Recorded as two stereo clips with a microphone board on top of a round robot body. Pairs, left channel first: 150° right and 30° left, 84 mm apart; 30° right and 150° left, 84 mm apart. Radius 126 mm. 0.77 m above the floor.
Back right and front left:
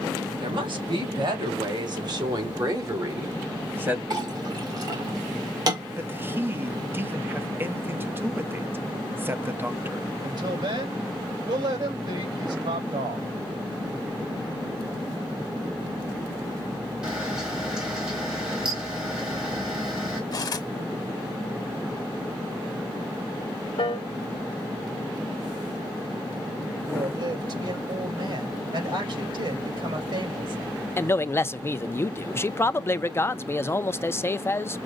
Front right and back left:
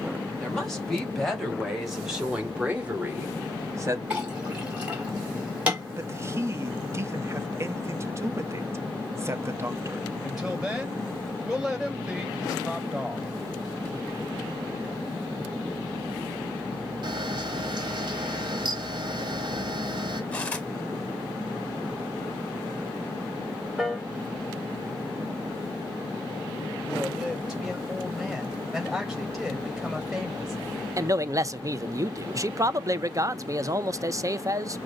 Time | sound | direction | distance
0.4 | a woman speaking | 50° left | 3 m
4.1 | a clink | 75° left | 2 m
6.0 | a man speaking | 95° left | 1.0 m
10.2 | a woman speaking | 60° left | 4 m
17.0 | a camera shutter | 110° left | 1.4 m
20.3 | cutlery clinking | 105° right | 1.0 m
23.8 | a piano | 125° right | 0.8 m
26.9 | a woman speaking | 60° left | 4 m
31.0 | a man speaking | 165° left | 0.6 m